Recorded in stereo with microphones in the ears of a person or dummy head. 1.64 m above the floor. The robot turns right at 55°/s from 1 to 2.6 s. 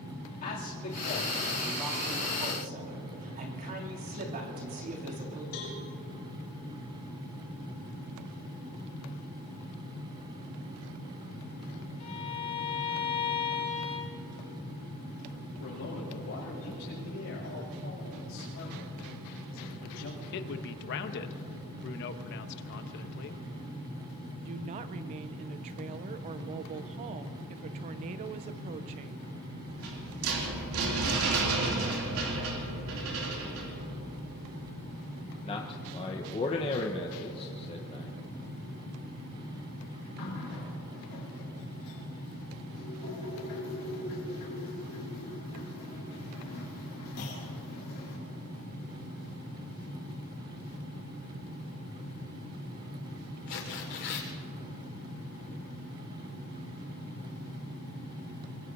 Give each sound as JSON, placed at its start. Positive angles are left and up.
{"t": 0.4, "sound": "a man speaking", "azimuth_deg": 140, "distance_m": 3.0}
{"t": 5.5, "sound": "a cowbell", "side_deg": 80, "distance_m": 8.0}
{"t": 12.0, "sound": "a violin", "side_deg": 25, "distance_m": 1.2}
{"t": 15.6, "sound": "a man speaking", "side_deg": 75, "distance_m": 7.0}
{"t": 20.3, "sound": "a man speaking", "side_deg": 65, "distance_m": 1.1}
{"t": 24.4, "sound": "a woman speaking", "side_deg": -40, "distance_m": 0.6}
{"t": 29.7, "sound": "a rattle", "side_deg": -80, "distance_m": 3.0}
{"t": 35.4, "sound": "a man speaking", "side_deg": 30, "distance_m": 1.1}
{"t": 40.2, "sound": "a running tap", "side_deg": 75, "distance_m": 3.5}
{"t": 47.2, "sound": "a clunk", "side_deg": 65, "distance_m": 5.0}
{"t": 53.5, "sound": "tearing paper", "side_deg": 30, "distance_m": 1.5}